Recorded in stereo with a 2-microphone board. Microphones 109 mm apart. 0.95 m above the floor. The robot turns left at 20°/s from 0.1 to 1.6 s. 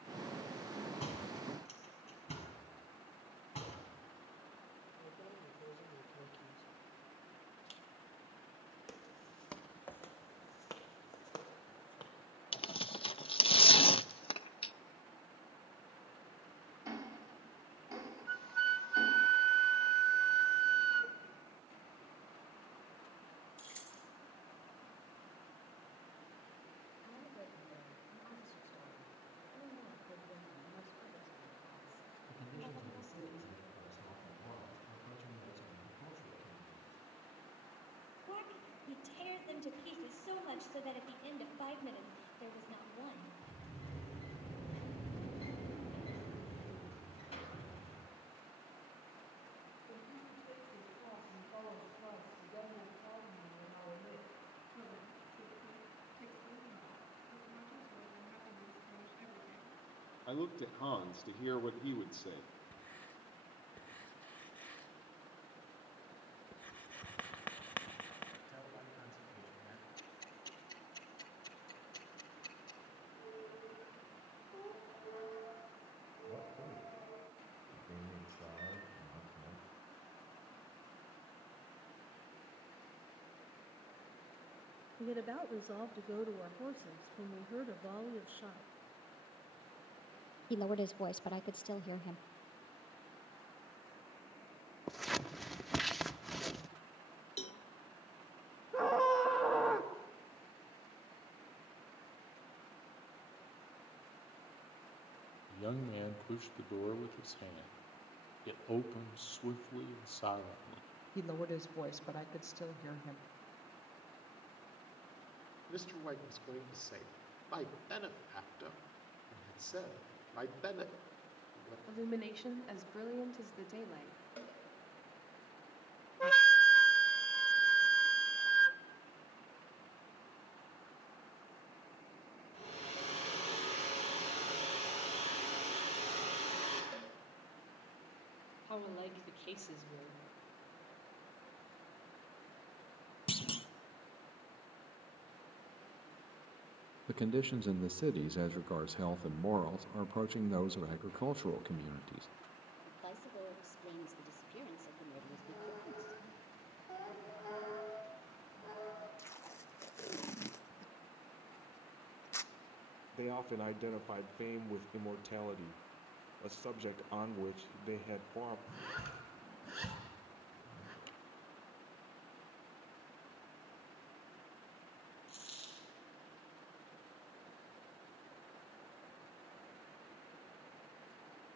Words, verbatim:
To pieces so much so that at the end of five minutes there was not one. If you could take this cross and follow slice, that will tell you how it is. So that it takes a lot. As much as what will happen in stage everything. I looked at Hans to hear what he would say. Child, not money. We had about resolved to go to our horses when we heard a volley of shot. He lowered his voice, but I could still hear him. The young man pushed the door with his hand. It opened swiftly and silently. He lowered his voice, but I could still hear him. Mister White was going to say, "My benefactor," and had said, "My benefit." What? Illumination as brilliant as the daylight. How alike the cases were. The conditions in the cities as regards health and morals are approaching those of agricultural communities. The bicycle explains the disappearance of the nobody's equipment. They often identified fame with immortality, a subject on which they had far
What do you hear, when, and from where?
1.0 s a door slam: 90° left, 6 m; by 3.8 s 75° left (ahead or behind), 6 m
5.0 s keys jangling: 80° left, 2.5 m
8.9 s footsteps: centre (ahead or behind), 1.8 m; by 12.1 s 45° left (ahead or behind), 2.5 m
12.5 s tearing paper: 60° left (ahead or behind), 0.5 m
16.9 s ticking: 30° right (ahead or behind), 0.9 m
18.3 s a flute: 5° left (ahead or behind), 3 m
23.6 s keys jangling: 10° left (ahead or behind), 5 m
27.0 s a woman speaking: 25° left (ahead or behind), 4 m
32.3 s a man speaking: 85° left, 6.5 m
38.3 s a woman speaking: 80° left, 4 m
43.4 s a sliding door: 65° left (ahead or behind), 7.5 m
49.9 s a woman speaking: 60° left (ahead or behind), 5 m
54.8 s a woman speaking: 15° right (ahead or behind), 7.5 m
60.3 s a man speaking: 50° left (ahead or behind), 1.7 m
62.7 s writing: 15° left (ahead or behind), 2 m
68.5 s a man speaking: 5° right (ahead or behind), 7 m
70.0 s ticking: 40° left (ahead or behind), 2.5 m
72.9 s a squeak: 75° left (ahead or behind), 7.5 m
76.3 s a man speaking: 20° right (ahead or behind), 4 m
78.6 s a microwave: 50° right (ahead or behind), 1.2 m
85.0 s a woman speaking: 15° right (ahead or behind), 1.3 m
90.5 s a woman speaking: 50° left (ahead or behind), 0.7 m
94.9 s scissors: centre (ahead or behind), 0.5 m
97.4 s a cowbell: 80° left, 0.6 m
98.7 s a scream: centre (ahead or behind), 2 m
105.5 s a man speaking: 60° left (ahead or behind), 1.5 m
111.2 s a woman speaking: 30° left (ahead or behind), 1.6 m
115.7 s a man speaking: 10° left (ahead or behind), 2.5 m
121.9 s a woman speaking: 5° right (ahead or behind), 2.0 m
124.4 s a cowbell: 15° left (ahead or behind), 3 m
126.2 s a flute: 10° left (ahead or behind), 0.6 m
132.5 s a hair dryer: 70° left (ahead or behind), 8 m
136.9 s a cowbell: centre (ahead or behind), 3.5 m
138.7 s a woman speaking: 75° left (ahead or behind), 3 m
143.3 s a clunk: 60° left (ahead or behind), 0.6 m
147.1 s a man speaking: 55° right (ahead or behind), 0.7 m
152.8 s a woman speaking: 65° left (ahead or behind), 2 m
155.2 s a squeak: 35° left (ahead or behind), 3.5 m
159.2 s tape being pulled: 25° left (ahead or behind), 0.5 m
163.1 s a man speaking: 65° right (ahead or behind), 0.9 m
168.7 s a zipper: 10° right (ahead or behind), 8.5 m
171.1 s a finger snap: 50° right (ahead or behind), 1.6 m
175.3 s a dropped coin: 65° left (ahead or behind), 8 m